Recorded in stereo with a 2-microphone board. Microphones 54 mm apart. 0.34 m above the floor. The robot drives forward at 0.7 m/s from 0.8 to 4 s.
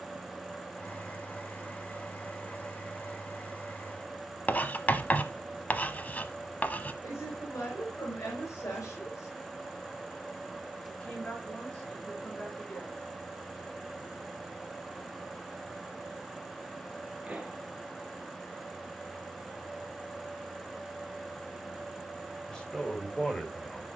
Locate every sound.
4.5 s writing: 30° left (ahead or behind), 0.8 m
7.0 s a woman speaking: 60° left (ahead or behind), 5 m
10.9 s a woman speaking: 15° left (ahead or behind), 5 m
17.2 s a pop: 25° right (ahead or behind), 2.5 m
22.5 s a man speaking: 10° left (ahead or behind), 1.9 m